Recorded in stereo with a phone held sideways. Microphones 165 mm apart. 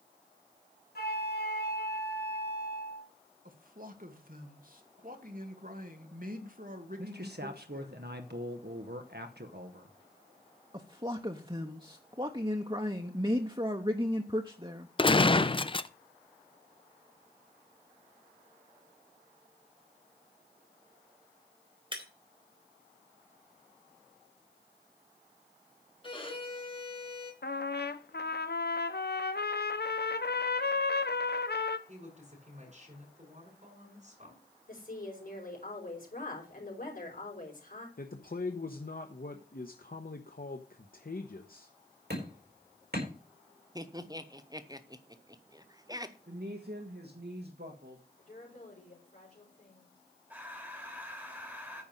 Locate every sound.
0.9 s a flute: 70° left (ahead or behind), 1.9 m
3.5 s a man speaking: 60° right (ahead or behind), 2 m
7.0 s a man speaking: 80° right, 0.9 m
10.7 s a man speaking: 30° right (ahead or behind), 0.8 m
15.0 s a gunshot: 30° left (ahead or behind), 0.5 m
21.9 s breaking glass: 30° right (ahead or behind), 3 m
26.0 s a violin: 30° left (ahead or behind), 2 m
27.4 s a trumpet: 80° left, 0.8 m
31.9 s a woman speaking: 40° right (ahead or behind), 6 m
34.7 s a woman speaking: 60° left (ahead or behind), 5 m
38.0 s a man speaking: 60° left (ahead or behind), 1.0 m
42.1 s hammering: 80° right, 4.5 m
43.8 s laughter: 25° right (ahead or behind), 1.0 m
46.3 s a woman speaking: 80° right, 1.6 m
48.2 s a woman speaking: 50° left (ahead or behind), 4.5 m
50.3 s breathing: 10° right (ahead or behind), 2.5 m